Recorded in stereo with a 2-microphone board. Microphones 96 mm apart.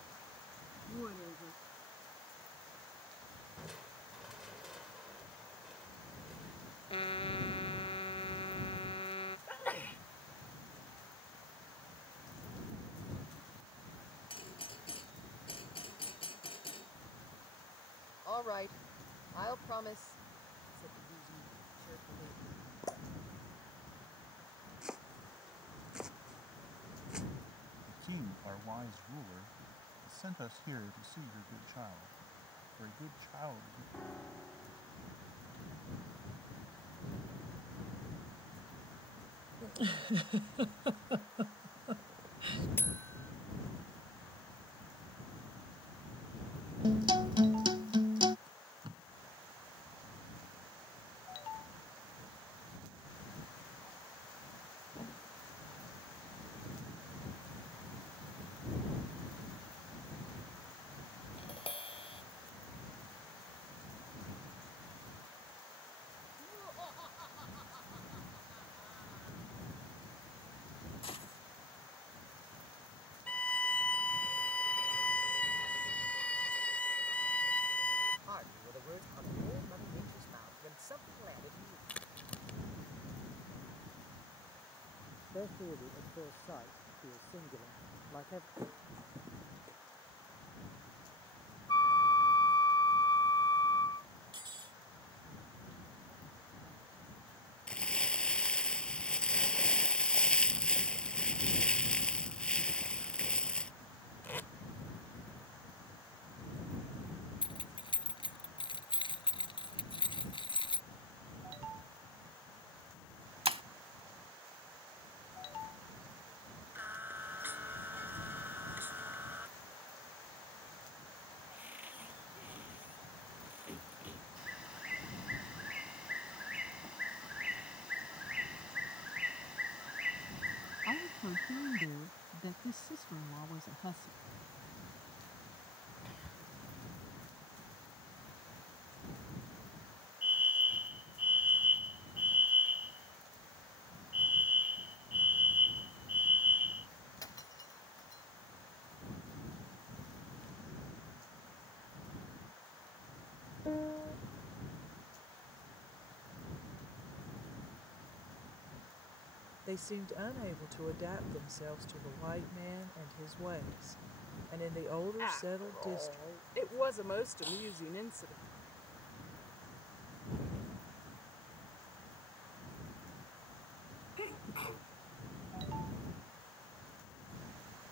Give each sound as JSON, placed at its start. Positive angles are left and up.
{"t": 0.9, "sound": "a woman speaking", "side_deg": 10}
{"t": 3.6, "sound": "crushing", "side_deg": -5}
{"t": 6.9, "sound": "a trumpet", "side_deg": 80}
{"t": 9.5, "sound": "a sneeze", "side_deg": 20}
{"t": 14.3, "sound": "a doorbell", "side_deg": 70}
{"t": 18.2, "sound": "a woman speaking", "side_deg": 40}
{"t": 22.8, "sound": "a pop", "side_deg": 40}
{"t": 24.8, "sound": "chopping", "side_deg": -5}
{"t": 27.9, "sound": "a man speaking", "side_deg": -45}
{"t": 33.9, "sound": "a piano", "side_deg": 10}
{"t": 39.6, "sound": "a giggle", "side_deg": -65}
{"t": 42.8, "sound": "a buzzer", "side_deg": 25}
{"t": 46.8, "sound": "a guitar", "side_deg": -60}
{"t": 48.5, "sound": "tape being pulled", "side_deg": -60}
{"t": 54.9, "sound": "a thud", "side_deg": 70}
{"t": 61.4, "sound": "tapping", "side_deg": 75}
{"t": 66.4, "sound": "laughter", "side_deg": 5}
{"t": 71.0, "sound": "a gunshot", "side_deg": 75}
{"t": 73.3, "sound": "a violin", "side_deg": 15}
{"t": 78.3, "sound": "a man speaking", "side_deg": -40}
{"t": 81.9, "sound": "a crack", "side_deg": 15}
{"t": 85.3, "sound": "a man speaking", "side_deg": 25}
{"t": 88.6, "sound": "a thud", "side_deg": -30}
{"t": 91.7, "sound": "a flute", "side_deg": 50}
{"t": 94.3, "sound": "cutlery clinking", "side_deg": -55}
{"t": 97.7, "sound": "crumpling", "side_deg": 10}
{"t": 104.2, "sound": "tape being pulled", "side_deg": 20}
{"t": 107.4, "sound": "keys jangling", "side_deg": 60}
{"t": 113.5, "sound": "breaking glass", "side_deg": -85}
{"t": 116.8, "sound": "singing", "side_deg": -20}
{"t": 121.5, "sound": "a cupboard door", "side_deg": -20}
{"t": 124.4, "sound": "a bird", "side_deg": -10}
{"t": 130.9, "sound": "a woman speaking", "side_deg": 50}
{"t": 136.1, "sound": "whispering", "side_deg": -5}
{"t": 140.2, "sound": "a fire alarm", "side_deg": -20}
{"t": 147.2, "sound": "breaking glass", "side_deg": 35}
{"t": 153.7, "sound": "a piano", "side_deg": 30}
{"t": 159.7, "sound": "a woman speaking", "side_deg": -35}
{"t": 165.2, "sound": "a woman speaking", "side_deg": 30}
{"t": 167.4, "sound": "breaking glass", "side_deg": 20}
{"t": 174.2, "sound": "a sneeze", "side_deg": 70}